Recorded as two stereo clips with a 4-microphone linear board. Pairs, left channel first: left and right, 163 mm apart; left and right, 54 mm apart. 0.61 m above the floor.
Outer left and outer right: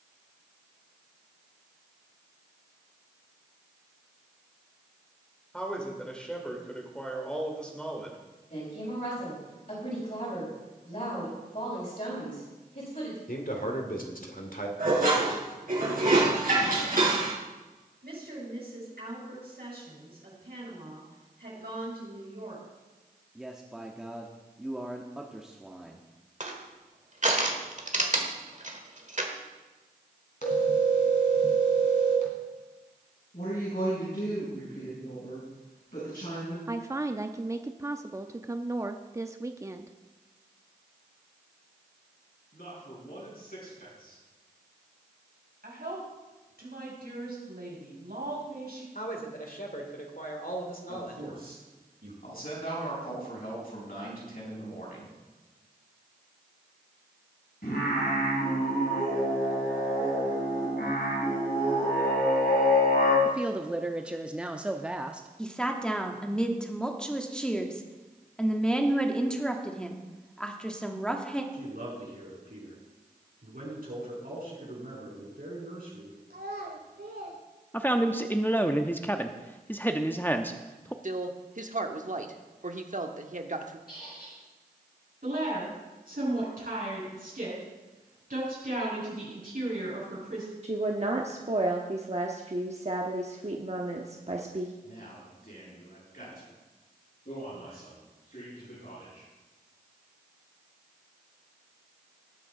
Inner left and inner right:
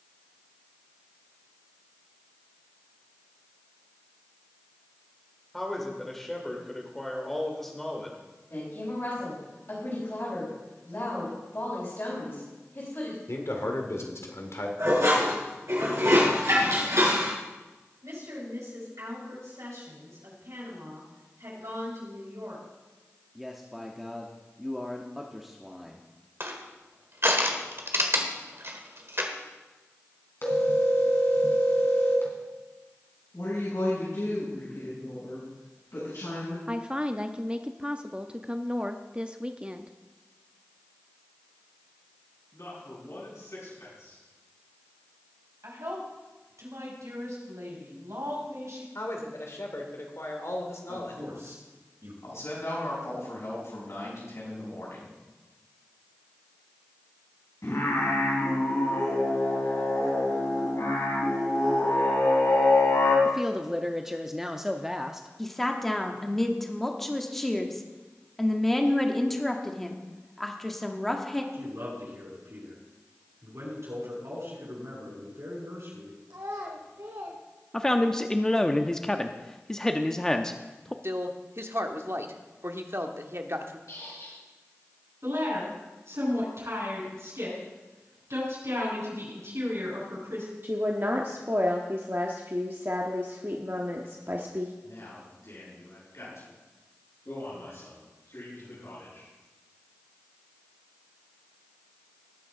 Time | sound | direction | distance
5.5 | a man speaking | 5° left (ahead or behind) | 2.5 m
8.5 | a woman speaking | 60° left (ahead or behind) | 4 m
13.3 | a man speaking | 65° left (ahead or behind) | 2.0 m
14.8 | dishes clattering | 65° right (ahead or behind) | 5.5 m
18.0 | a woman speaking | 85° right | 6.5 m
23.4 | a man speaking | 5° right (ahead or behind) | 0.9 m
26.4 | crushing | 50° right (ahead or behind) | 1.4 m
30.4 | a phone ringing | 55° left (ahead or behind) | 3 m
33.3 | a woman speaking | 70° left (ahead or behind) | 6 m
36.7 | a woman speaking | 20° right (ahead or behind) | 0.5 m
42.5 | a man speaking | 75° left (ahead or behind) | 7 m
45.6 | a woman speaking | 75° right (ahead or behind) | 4 m
49.0 | a man speaking | 65° left (ahead or behind) | 2 m
50.9 | a man speaking | 80° right | 6.5 m
52.2 | a man speaking | 70° left (ahead or behind) | 5 m
57.6 | singing | 75° left (ahead or behind) | 3.5 m
63.2 | a woman speaking | 10° right (ahead or behind) | 0.6 m
65.4 | a woman speaking | 5° left (ahead or behind) | 1.2 m
71.5 | a man speaking | 70° right (ahead or behind) | 6.5 m
76.3 | a child speaking | 75° right (ahead or behind) | 1.2 m
77.7 | a man speaking | 10° left (ahead or behind) | 0.6 m
81.0 | a man speaking | 55° right (ahead or behind) | 1.0 m
83.9 | a squeak | 90° left | 6 m
85.2 | a woman speaking | 65° right (ahead or behind) | 7 m
90.6 | a woman speaking | 45° right (ahead or behind) | 0.9 m
94.8 | a man speaking | 70° left (ahead or behind) | 7 m
97.2 | a man speaking | 75° left (ahead or behind) | 7 m